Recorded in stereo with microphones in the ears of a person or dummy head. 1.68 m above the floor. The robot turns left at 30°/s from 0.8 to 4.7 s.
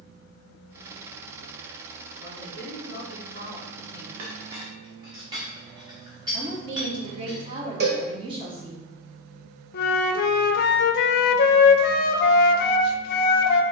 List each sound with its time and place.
2.2 s a woman speaking: 65° left, 1.9 m; by 4.1 s 10° left, 1.9 m
4.2 s a clink: 30° right (ahead or behind), 1.1 m; by 7.3 s 15° right (ahead or behind), 1.1 m
6.3 s a woman speaking: 40° right (ahead or behind), 1.3 m
7.8 s a cowbell: 50° right (ahead or behind), 0.8 m
9.7 s a flute: 45° left (ahead or behind), 0.5 m